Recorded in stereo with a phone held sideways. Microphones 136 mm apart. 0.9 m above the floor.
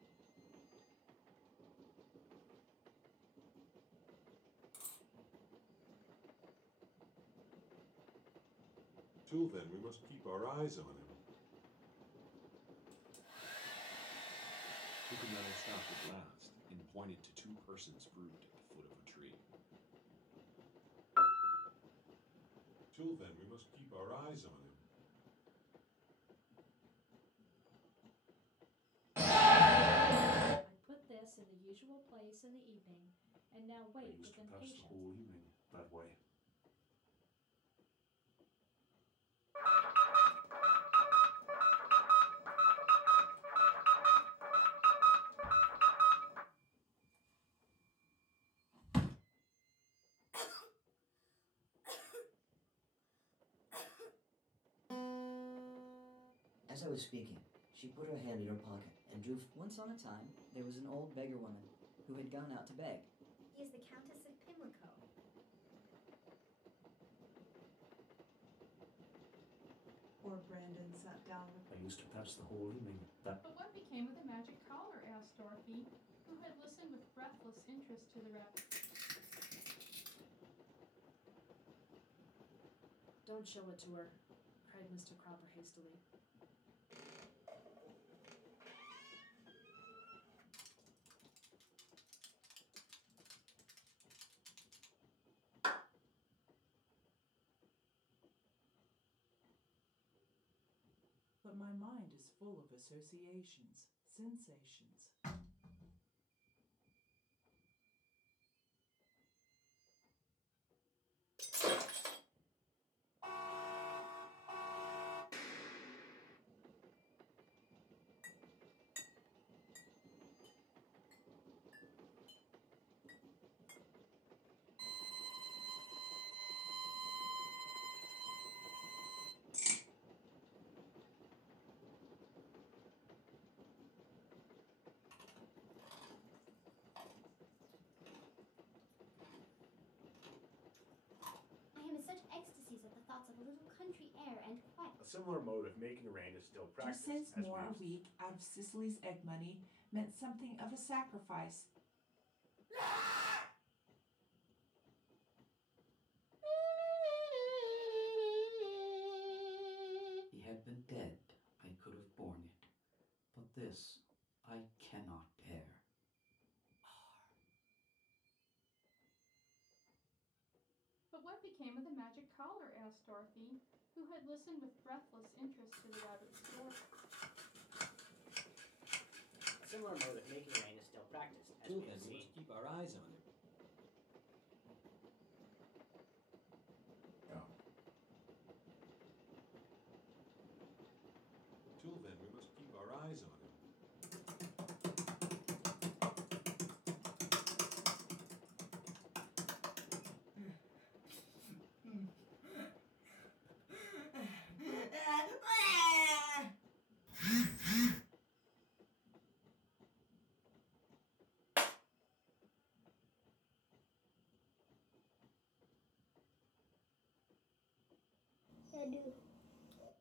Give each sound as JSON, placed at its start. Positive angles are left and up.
{"t": 4.7, "sound": "a dropped coin", "side_deg": 45, "distance_m": 1.1}
{"t": 9.3, "sound": "a man speaking", "side_deg": -25, "distance_m": 0.6}
{"t": 12.9, "sound": "a hair dryer", "side_deg": 35, "distance_m": 0.6}
{"t": 15.1, "sound": "a man speaking", "side_deg": -50, "distance_m": 0.5}
{"t": 21.2, "sound": "a piano", "side_deg": -5, "distance_m": 0.6}
{"t": 22.9, "sound": "a man speaking", "side_deg": -45, "distance_m": 0.9}
{"t": 29.2, "sound": "a shout", "side_deg": -20, "distance_m": 0.9}
{"t": 30.6, "sound": "a woman speaking", "side_deg": -45, "distance_m": 0.7}
{"t": 34.0, "sound": "a man speaking", "side_deg": 40, "distance_m": 0.8}
{"t": 39.5, "sound": "an alarm", "side_deg": -15, "distance_m": 0.6}
{"t": 45.4, "sound": "a thud", "side_deg": 5, "distance_m": 1.2}
{"t": 50.3, "sound": "a cough", "side_deg": 15, "distance_m": 0.7}
{"t": 54.9, "sound": "a guitar", "side_deg": 5, "distance_m": 0.9}
{"t": 56.7, "sound": "a man speaking", "side_deg": -35, "distance_m": 1.1}
{"t": 59.5, "sound": "a man speaking", "side_deg": -45, "distance_m": 0.6}
{"t": 63.5, "sound": "a woman speaking", "side_deg": 0, "distance_m": 0.9}
{"t": 70.2, "sound": "a woman speaking", "side_deg": -25, "distance_m": 1.3}
{"t": 71.7, "sound": "a man speaking", "side_deg": 40, "distance_m": 0.9}
{"t": 73.4, "sound": "a woman speaking", "side_deg": 30, "distance_m": 1.2}
{"t": 78.6, "sound": "a crack", "side_deg": -30, "distance_m": 1.3}
{"t": 83.3, "sound": "a woman speaking", "side_deg": 40, "distance_m": 0.6}
{"t": 86.9, "sound": "a squeak", "side_deg": -20, "distance_m": 0.5}
{"t": 90.5, "sound": "crushing", "side_deg": 0, "distance_m": 0.9}
{"t": 95.6, "sound": "a clap", "side_deg": -40, "distance_m": 1.2}
{"t": 101.4, "sound": "a woman speaking", "side_deg": -35, "distance_m": 0.7}
{"t": 105.2, "sound": "knocking", "side_deg": 60, "distance_m": 1.0}
{"t": 111.4, "sound": "breaking glass", "side_deg": -25, "distance_m": 1.1}
{"t": 113.2, "sound": "a buzzer", "side_deg": -35, "distance_m": 1.4}
{"t": 115.3, "sound": "an explosion", "side_deg": 25, "distance_m": 0.7}
{"t": 118.2, "sound": "a clink", "side_deg": -15, "distance_m": 1.0}
{"t": 124.8, "sound": "a violin", "side_deg": -30, "distance_m": 1.4}
{"t": 129.5, "sound": "a crack", "side_deg": -55, "distance_m": 0.9}
{"t": 135.1, "sound": "chewing", "side_deg": -25, "distance_m": 1.2}
{"t": 141.8, "sound": "a woman speaking", "side_deg": 35, "distance_m": 1.4}
{"t": 145.0, "sound": "a man speaking", "side_deg": -15, "distance_m": 1.0}
{"t": 146.8, "sound": "a woman speaking", "side_deg": -30, "distance_m": 1.4}
{"t": 152.7, "sound": "a scream", "side_deg": -35, "distance_m": 1.4}
{"t": 156.4, "sound": "singing", "side_deg": -65, "distance_m": 1.2}
{"t": 160.3, "sound": "a man speaking", "side_deg": 50, "distance_m": 1.2}
{"t": 166.8, "sound": "whispering", "side_deg": -55, "distance_m": 0.7}
{"t": 171.1, "sound": "a woman speaking", "side_deg": 30, "distance_m": 0.8}
{"t": 175.7, "sound": "scissors", "side_deg": 45, "distance_m": 0.7}
{"t": 179.6, "sound": "a man speaking", "side_deg": 40, "distance_m": 0.7}
{"t": 181.6, "sound": "a man speaking", "side_deg": -50, "distance_m": 0.6}
{"t": 187.3, "sound": "a man speaking", "side_deg": -20, "distance_m": 0.9}
{"t": 191.8, "sound": "a man speaking", "side_deg": 5, "distance_m": 0.7}
{"t": 194.0, "sound": "typing on a keyboard", "side_deg": -55, "distance_m": 0.7}
{"t": 200.4, "sound": "crying", "side_deg": 45, "distance_m": 1.3}
{"t": 207.1, "sound": "a phone buzzing", "side_deg": 0, "distance_m": 1.2}
{"t": 211.6, "sound": "breaking glass", "side_deg": -15, "distance_m": 0.6}
{"t": 218.5, "sound": "a child speaking", "side_deg": 45, "distance_m": 0.7}